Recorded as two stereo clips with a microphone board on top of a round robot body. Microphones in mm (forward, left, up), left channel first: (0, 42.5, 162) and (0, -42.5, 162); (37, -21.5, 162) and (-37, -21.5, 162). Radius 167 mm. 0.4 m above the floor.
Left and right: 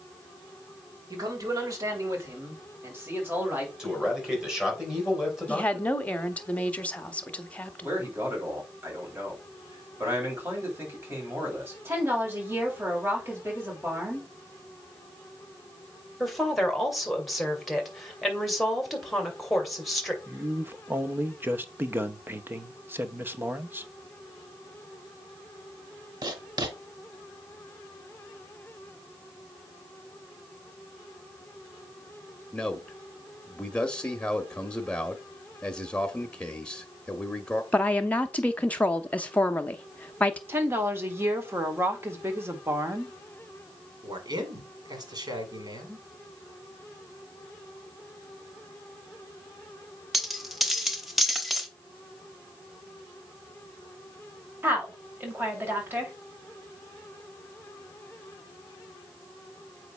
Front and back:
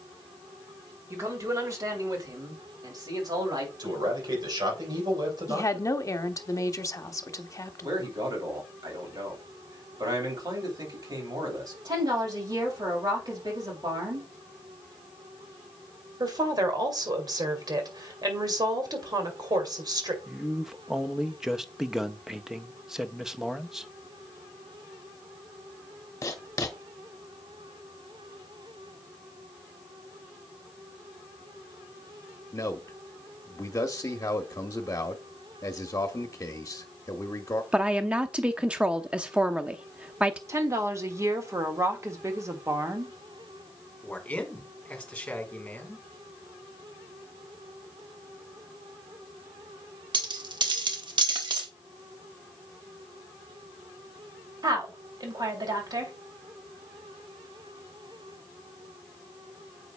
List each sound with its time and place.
1.1 s a man speaking: 135° right, 2.5 m; by 3.7 s 160° right, 3 m
3.8 s a man speaking: 175° right, 3.5 m
5.5 s a woman speaking: 20° left, 1.1 m
7.8 s a man speaking: 155° right, 3.5 m
11.8 s a woman speaking: 155° right, 3 m
16.2 s a woman speaking: straight behind, 2.5 m
20.3 s a man speaking: 105° right, 0.9 m
26.2 s writing: 50° right, 1.0 m
32.5 s a man speaking: 20° left, 1.1 m
37.7 s a woman speaking: 135° left, 0.8 m
40.5 s a woman speaking: 145° right, 1.8 m
44.0 s a man speaking: 70° right, 2.5 m
50.1 s a dropped coin: straight behind, 1.1 m
54.6 s a woman speaking: 155° right, 2.5 m